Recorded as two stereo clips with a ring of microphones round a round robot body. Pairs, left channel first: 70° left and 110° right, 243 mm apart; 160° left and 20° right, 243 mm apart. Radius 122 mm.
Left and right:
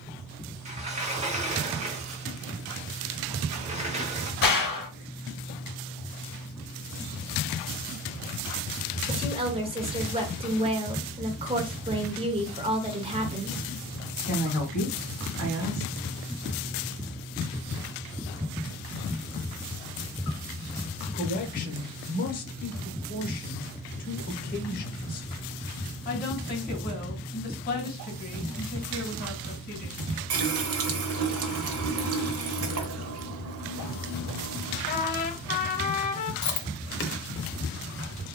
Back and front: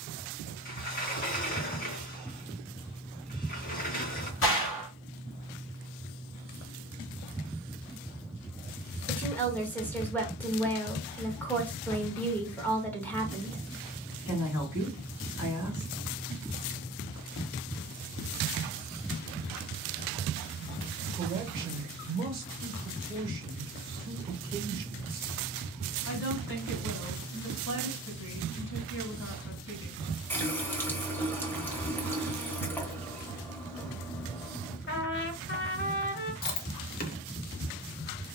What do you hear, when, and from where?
0.7 s a sliding door: 165° right, 0.8 m
4.4 s a gunshot: 120° left, 2 m
9.1 s a woman speaking: 130° right, 1.0 m
14.2 s a woman speaking: 125° left, 2.5 m
21.1 s a man speaking: 40° left, 1.0 m
26.1 s a woman speaking: 120° left, 2.5 m
30.3 s a running tap: 120° right, 0.9 m
34.9 s a trumpet: 120° left, 0.7 m
36.4 s chewing: 110° left, 0.8 m